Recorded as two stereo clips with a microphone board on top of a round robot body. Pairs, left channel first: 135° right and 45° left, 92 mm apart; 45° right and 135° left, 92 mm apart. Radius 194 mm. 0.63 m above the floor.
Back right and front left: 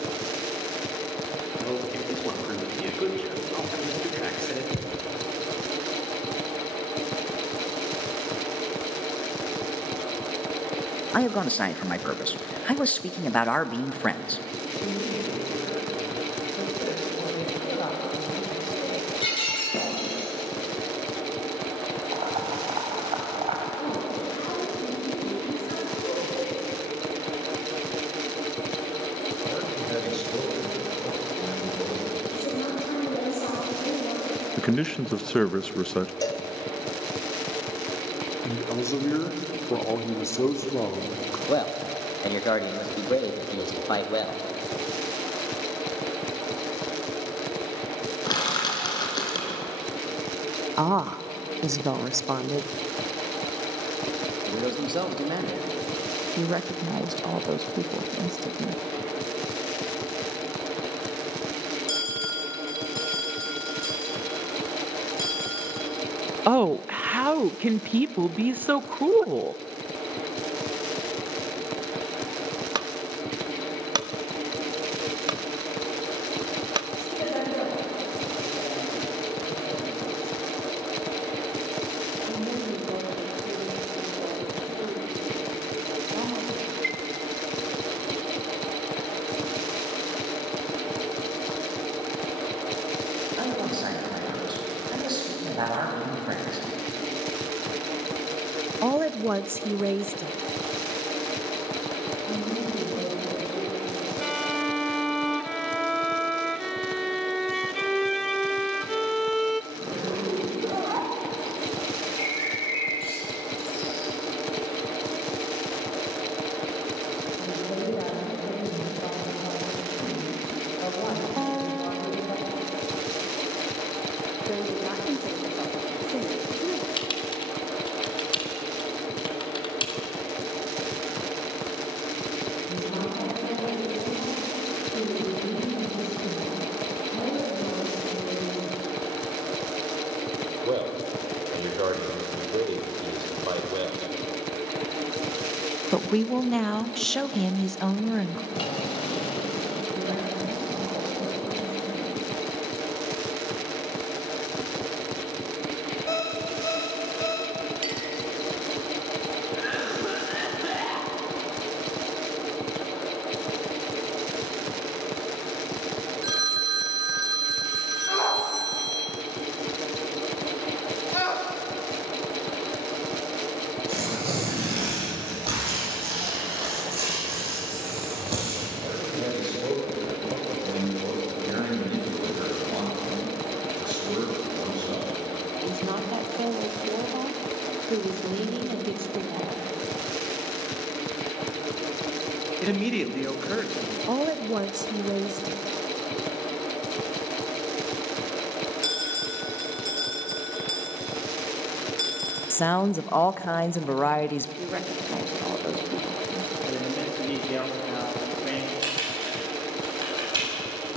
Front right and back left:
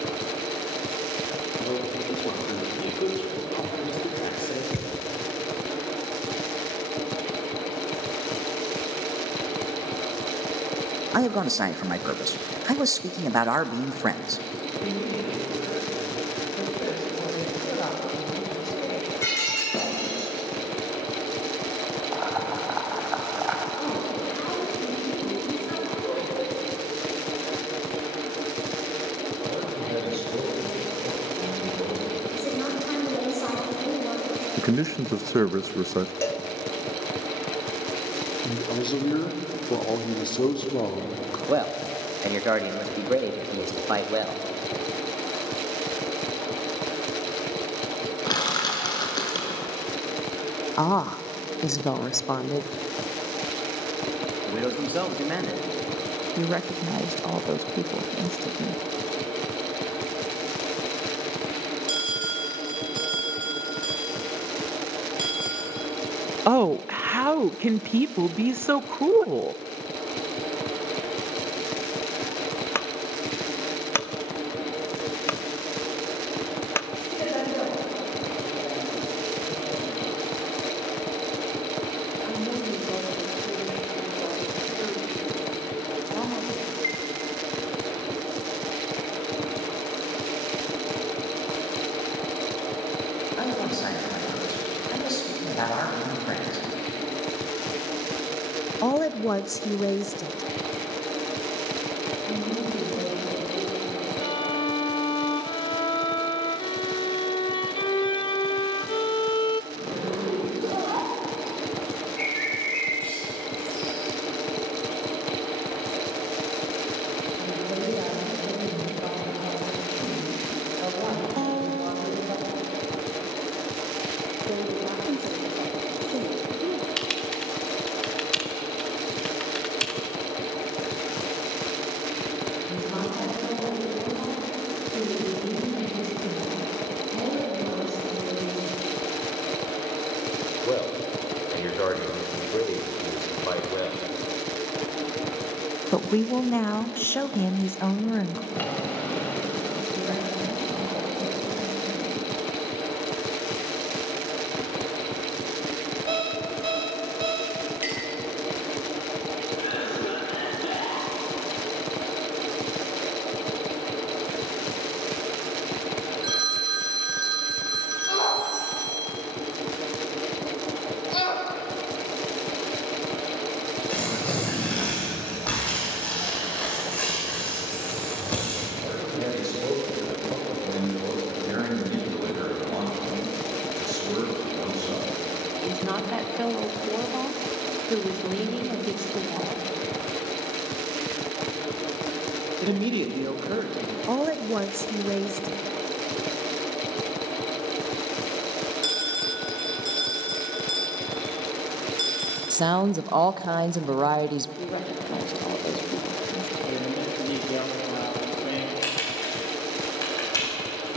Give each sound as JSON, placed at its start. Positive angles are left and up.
{"t": 1.6, "sound": "a man speaking", "azimuth_deg": -55, "distance_m": 2.5}
{"t": 4.7, "sound": "a thud", "azimuth_deg": -150, "distance_m": 1.0}
{"t": 11.1, "sound": "a man speaking", "azimuth_deg": 155, "distance_m": 1.1}
{"t": 14.8, "sound": "a man speaking", "azimuth_deg": -95, "distance_m": 4.5}
{"t": 19.2, "sound": "breaking glass", "azimuth_deg": -110, "distance_m": 5.5}
{"t": 22.1, "sound": "boiling", "azimuth_deg": 60, "distance_m": 2.5}
{"t": 23.8, "sound": "a woman speaking", "azimuth_deg": -110, "distance_m": 9.0}
{"t": 29.5, "sound": "a man speaking", "azimuth_deg": 140, "distance_m": 5.5}
{"t": 32.3, "sound": "a woman speaking", "azimuth_deg": -135, "distance_m": 9.5}
{"t": 34.6, "sound": "a man speaking", "azimuth_deg": 145, "distance_m": 1.0}
{"t": 36.2, "sound": "a cowbell", "azimuth_deg": -100, "distance_m": 1.6}
{"t": 38.4, "sound": "a man speaking", "azimuth_deg": -75, "distance_m": 1.7}
{"t": 41.5, "sound": "a man speaking", "azimuth_deg": -175, "distance_m": 1.7}
{"t": 48.2, "sound": "crushing", "azimuth_deg": -90, "distance_m": 3.0}
{"t": 50.8, "sound": "a woman speaking", "azimuth_deg": 0, "distance_m": 0.8}
{"t": 54.5, "sound": "a man speaking", "azimuth_deg": 65, "distance_m": 1.9}
{"t": 56.4, "sound": "a woman speaking", "azimuth_deg": 80, "distance_m": 0.7}
{"t": 61.9, "sound": "a bell", "azimuth_deg": 175, "distance_m": 6.5}
{"t": 66.5, "sound": "a woman speaking", "azimuth_deg": 95, "distance_m": 0.5}
{"t": 72.8, "sound": "a clunk", "azimuth_deg": 15, "distance_m": 1.0}
{"t": 77.0, "sound": "a woman speaking", "azimuth_deg": -95, "distance_m": 4.5}
{"t": 82.2, "sound": "a woman speaking", "azimuth_deg": 30, "distance_m": 2.5}
{"t": 86.8, "sound": "a chime", "azimuth_deg": -45, "distance_m": 2.5}
{"t": 93.4, "sound": "a man speaking", "azimuth_deg": 5, "distance_m": 5.0}
{"t": 98.8, "sound": "a woman speaking", "azimuth_deg": -10, "distance_m": 0.8}
{"t": 102.2, "sound": "a woman speaking", "azimuth_deg": -60, "distance_m": 8.5}
{"t": 104.2, "sound": "a violin", "azimuth_deg": -45, "distance_m": 1.0}
{"t": 109.7, "sound": "a zipper", "azimuth_deg": 95, "distance_m": 2.0}
{"t": 112.2, "sound": "a bird", "azimuth_deg": -120, "distance_m": 6.0}
{"t": 117.4, "sound": "a woman speaking", "azimuth_deg": 180, "distance_m": 4.5}
{"t": 121.4, "sound": "a guitar", "azimuth_deg": 125, "distance_m": 1.3}
{"t": 124.5, "sound": "a woman speaking", "azimuth_deg": 125, "distance_m": 1.9}
{"t": 127.0, "sound": "typing on a keyboard", "azimuth_deg": -125, "distance_m": 2.0}
{"t": 132.7, "sound": "a woman speaking", "azimuth_deg": -125, "distance_m": 9.0}
{"t": 137.1, "sound": "a woman speaking", "azimuth_deg": 175, "distance_m": 8.5}
{"t": 140.6, "sound": "a man speaking", "azimuth_deg": 10, "distance_m": 3.0}
{"t": 145.9, "sound": "a woman speaking", "azimuth_deg": -55, "distance_m": 1.1}
{"t": 148.6, "sound": "a drawer", "azimuth_deg": -115, "distance_m": 2.0}
{"t": 149.9, "sound": "a woman speaking", "azimuth_deg": 75, "distance_m": 5.5}
{"t": 156.1, "sound": "an alarm clock", "azimuth_deg": 165, "distance_m": 1.6}
{"t": 157.8, "sound": "a clink", "azimuth_deg": 65, "distance_m": 3.5}
{"t": 159.6, "sound": "a cough", "azimuth_deg": -45, "distance_m": 2.0}
{"t": 166.2, "sound": "a phone ringing", "azimuth_deg": 90, "distance_m": 2.0}
{"t": 168.1, "sound": "a shout", "azimuth_deg": -70, "distance_m": 3.0}
{"t": 173.9, "sound": "tearing paper", "azimuth_deg": 30, "distance_m": 8.5}
{"t": 178.8, "sound": "a man speaking", "azimuth_deg": 85, "distance_m": 6.0}
{"t": 185.6, "sound": "a woman speaking", "azimuth_deg": 55, "distance_m": 1.8}
{"t": 192.6, "sound": "a man speaking", "azimuth_deg": 135, "distance_m": 2.0}
{"t": 194.1, "sound": "a woman speaking", "azimuth_deg": 75, "distance_m": 1.0}
{"t": 198.8, "sound": "a bell", "azimuth_deg": 95, "distance_m": 5.5}
{"t": 202.5, "sound": "a woman speaking", "azimuth_deg": 160, "distance_m": 0.7}
{"t": 204.6, "sound": "a woman speaking", "azimuth_deg": -30, "distance_m": 1.8}
{"t": 206.7, "sound": "a man speaking", "azimuth_deg": -60, "distance_m": 2.5}
{"t": 208.8, "sound": "typing on a keyboard", "azimuth_deg": 5, "distance_m": 6.5}